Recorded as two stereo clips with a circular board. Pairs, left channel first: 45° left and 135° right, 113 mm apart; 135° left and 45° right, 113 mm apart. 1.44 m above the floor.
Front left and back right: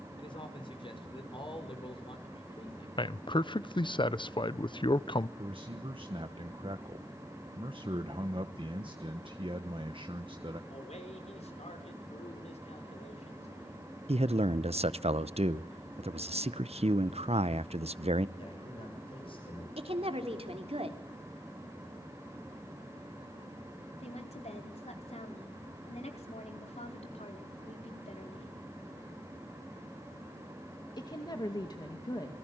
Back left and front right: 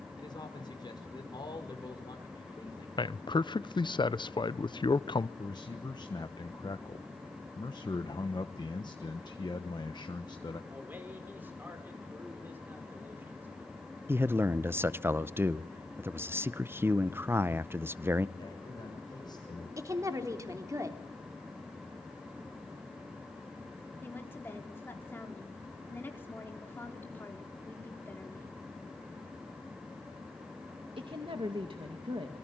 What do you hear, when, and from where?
0.2 s a man speaking: 85° left, 5 m
3.0 s a man speaking: 90° left, 0.7 m
5.4 s a man speaking: 175° right, 1.2 m
10.7 s a man speaking: 30° left, 5.5 m
14.1 s a man speaking: 115° right, 0.7 m
18.4 s a man speaking: 85° left, 7 m
19.8 s a woman speaking: 105° right, 3.5 m
24.0 s a woman speaking: 65° left, 4.5 m
31.0 s a woman speaking: 5° right, 2.5 m